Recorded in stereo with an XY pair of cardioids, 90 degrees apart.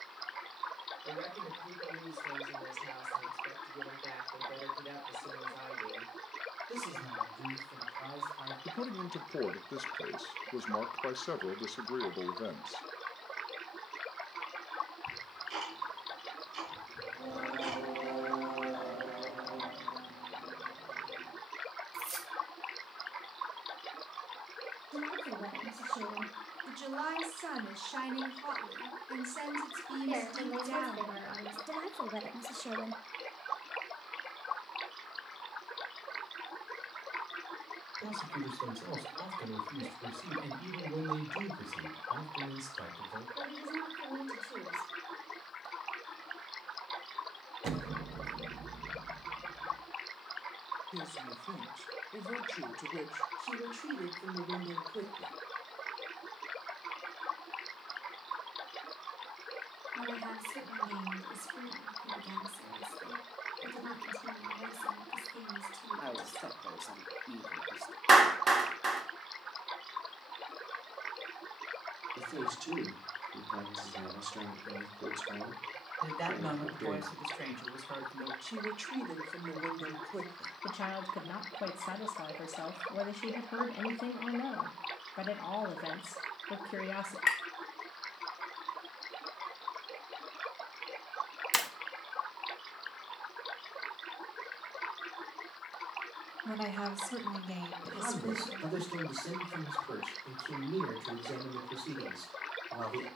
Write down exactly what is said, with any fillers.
I reckon if people lose things in this house and expect to get them back, they better get up as soon as I do. This is not a brief for the prize fight. The putting into port at this place was marked by several disagreeable events. Tonight the wedding, Missus Sherman. The July sun is shining hotly and sends its beams Here, deep down. On this delightful wedding, Missus Sherman. Prosecutors themselves often refuse to proceed, and even when they do proceed, often in spite of their... But it is not for me to choose. Here's an offense, a virtue to which she retreated from the window quickly. What I have certainly gained is freedom, he began seriously, but did not continue racing with the schemes too. I was struck by some evil mistake. The face, too, replied Missus Allen, staring at him with great smile. And at that moment, the voice of the stranger was heard from the... She retreated from the window quickly. The child could not quite satisfy herself whether she had heard anything or no, but at all events, her curiosity... What I have certainly gained is freedom. Others came descended from his perch and came near to examine the proceedings, while the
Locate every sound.
1.0 s a woman speaking: 55° right, 4.5 m
6.7 s a man speaking: 70° right, 3 m
8.7 s a man speaking: 45° left, 0.7 m
15.1 s ticking: 60° right, 4.5 m
17.1 s singing: 65° right, 5 m
21.9 s keys jangling: 60° right, 4 m
24.9 s a woman speaking: 55° right, 1.8 m
26.7 s a woman speaking: 55° right, 1.3 m
30.1 s a woman speaking: 55° right, 4 m
31.7 s a woman speaking: 15° right, 0.8 m
38.0 s a man speaking: 55° right, 5 m
43.4 s a woman speaking: 50° right, 3.5 m
47.6 s an explosion: 65° right, 0.8 m
50.9 s a woman speaking: 15° left, 1.1 m
53.4 s a woman speaking: 35° right, 2.5 m
59.9 s a woman speaking: 40° right, 4 m
66.0 s a man speaking: straight ahead, 1.1 m
68.1 s a clap: 45° right, 2 m
72.2 s a man speaking: 45° right, 2 m
76.0 s a woman speaking: 35° right, 2.5 m
78.4 s a woman speaking: 20° right, 1.8 m
80.6 s a woman speaking: 65° left, 1.1 m
87.3 s tapping: 60° left, 1.2 m
91.5 s breaking glass: straight ahead, 0.9 m
96.5 s a woman speaking: 10° right, 1.7 m
97.8 s a man speaking: 60° right, 4.5 m